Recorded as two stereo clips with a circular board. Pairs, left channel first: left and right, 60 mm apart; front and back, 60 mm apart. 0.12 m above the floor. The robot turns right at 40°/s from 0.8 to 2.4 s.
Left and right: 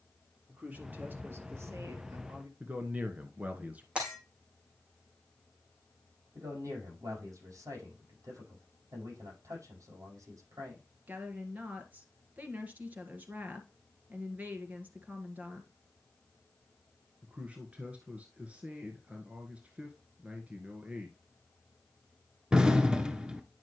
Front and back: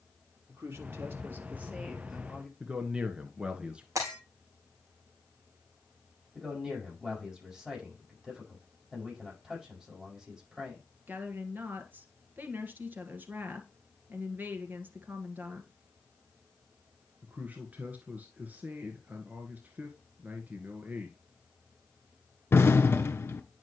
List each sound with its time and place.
0.5 s a man speaking: 150° right, 3 m; by 2.5 s 90° right, 3 m
2.6 s a man speaking: 125° right, 1.3 m
4.0 s breaking glass: 160° right, 3.5 m
6.3 s a man speaking: 100° right, 6.5 m
11.1 s a woman speaking: 140° right, 2 m
17.2 s a man speaking: 145° right, 1.4 m
22.5 s an explosion: 20° right, 0.9 m